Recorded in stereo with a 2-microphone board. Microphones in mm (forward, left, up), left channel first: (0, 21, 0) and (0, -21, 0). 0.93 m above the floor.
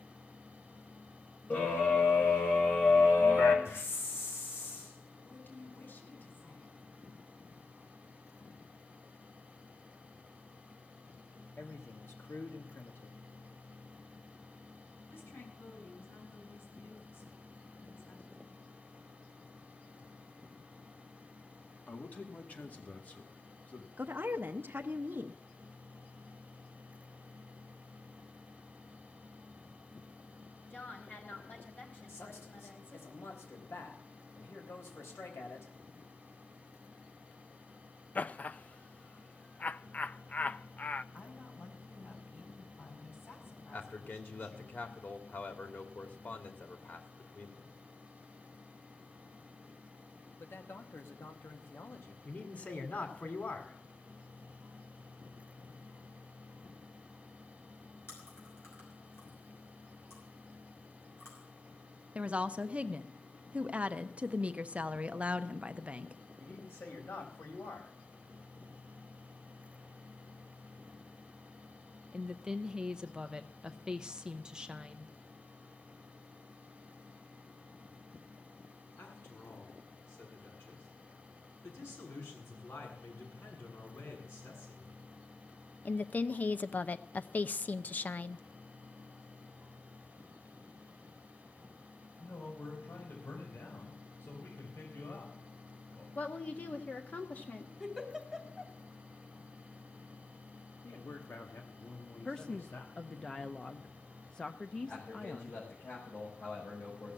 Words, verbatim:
Max. Everything was crude and primitive. This tranquility was not the least thing of I will take my chance of that, sir. So go to Ireland? How do you mean? John had not much affection for his mother and sister. It's a monster bat, and here goes for a strike at it. I'm not wondering about being by an assassin. After Genji left the capital, however, no correspondence ever passed between them. But that doctor is a doctor in theology. You needn't say you're not, for you are. There was also Hignet, who added to the meager salary allowed him by the bank. You needn't say you're not, for you are. In the thin haze above it, a face seemed to shine. After all, said the Duchess, the dissolutions of life may depend on our way of assessing. In the thin haze above it, a face seemed to shine. No, we're trying to burn it down so we can pick you up. What will you do with your accomplishment? Persons of the dialogue, Socrates, After Genji left the capital, however, no correspondence.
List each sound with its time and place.
1.5 s a scream: 45° left (ahead or behind), 5 m; by 3.5 s 65° left (ahead or behind), 5.5 m
3.6 s a hiss: 80° left, 8 m
5.2 s a woman speaking: 55° left (ahead or behind), 4.5 m
11.6 s a man speaking: 70° left (ahead or behind), 1.8 m
15.1 s a woman speaking: 65° left (ahead or behind), 7.5 m
21.9 s a man speaking: 35° left (ahead or behind), 2 m
24.0 s a woman speaking: 55° right (ahead or behind), 0.7 m
30.7 s a woman speaking: 45° left (ahead or behind), 4.5 m
32.1 s a man speaking: 80° left, 3.5 m
38.1 s laughter: 35° left (ahead or behind), 0.6 m
41.1 s a woman speaking: 60° left (ahead or behind), 6.5 m
43.7 s a man speaking: 45° left (ahead or behind), 2.5 m
50.4 s a man speaking: 65° left (ahead or behind), 1.8 m
52.2 s a man speaking: 40° left (ahead or behind), 2.5 m
58.1 s chewing: 80° left, 6 m
62.1 s a woman speaking: 30° right (ahead or behind), 0.8 m
66.4 s a man speaking: 80° left, 4.5 m
72.1 s a woman speaking: 20° right (ahead or behind), 0.7 m
79.0 s a man speaking: 75° left (ahead or behind), 7.5 m
85.8 s a woman speaking: 40° left (ahead or behind), 0.6 m
92.2 s a man speaking: 65° left (ahead or behind), 6 m
96.2 s a woman speaking: 40° left (ahead or behind), 1.8 m
97.8 s a giggle: 5° left (ahead or behind), 2.5 m
100.8 s a man speaking: 65° left (ahead or behind), 1.6 m
102.2 s a man speaking: 15° left (ahead or behind), 0.7 m
104.9 s a man speaking: 70° left (ahead or behind), 5 m